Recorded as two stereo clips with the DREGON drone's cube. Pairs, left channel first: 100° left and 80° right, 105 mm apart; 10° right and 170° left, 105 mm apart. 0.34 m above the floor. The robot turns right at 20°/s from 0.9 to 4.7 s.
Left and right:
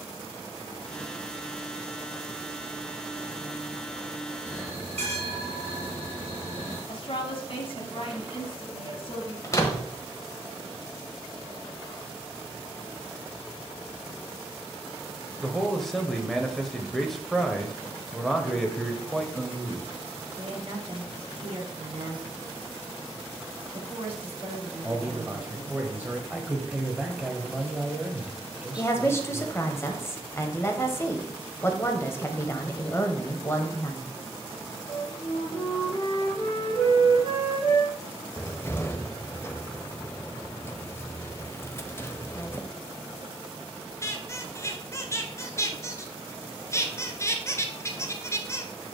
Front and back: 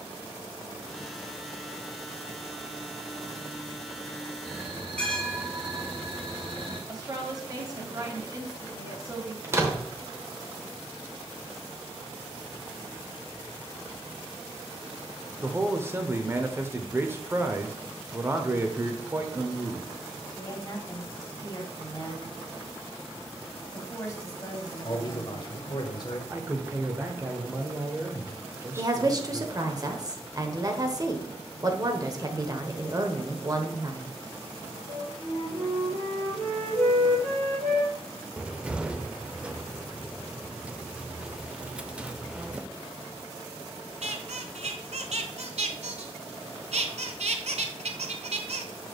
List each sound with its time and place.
4.4 s a bell: 100° right, 3.5 m; by 6.8 s 95° right, 3.5 m
6.9 s a woman speaking: 120° left, 1.9 m
9.4 s a door slam: 125° left, 1.1 m
15.4 s a man speaking: straight behind, 0.9 m
20.4 s a woman speaking: 70° right, 2 m
24.8 s a man speaking: 15° right, 1.3 m
26.3 s a man speaking: 150° right, 1.0 m
28.8 s a woman speaking: 145° left, 1.1 m
34.9 s a flute: 165° left, 2.5 m
38.4 s a cupboard door: 105° left, 0.5 m
44.0 s a squeak: 165° left, 0.8 m